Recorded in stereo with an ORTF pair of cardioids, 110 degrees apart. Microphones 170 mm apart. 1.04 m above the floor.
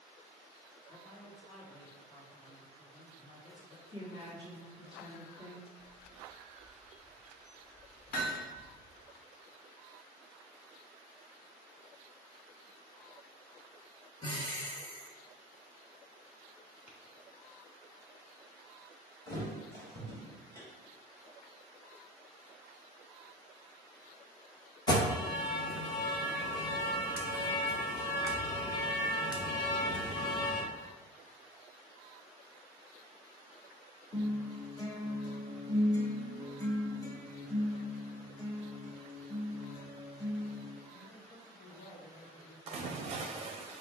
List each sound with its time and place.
0.9 s a man speaking: 25° left, 1.9 m
3.9 s a woman speaking: 30° left, 1.4 m
5.8 s a bird: 30° left, 1.6 m
8.1 s hammering: 60° left, 1.0 m
14.2 s breathing: 25° left, 0.9 m
16.9 s tapping: 5° right, 1.3 m
19.3 s a thud: 15° left, 1.9 m
24.9 s an alarm: 25° left, 0.8 m
34.1 s a guitar: 20° left, 1.2 m
40.9 s a man speaking: 50° left, 1.2 m
42.7 s a splash: 40° right, 0.7 m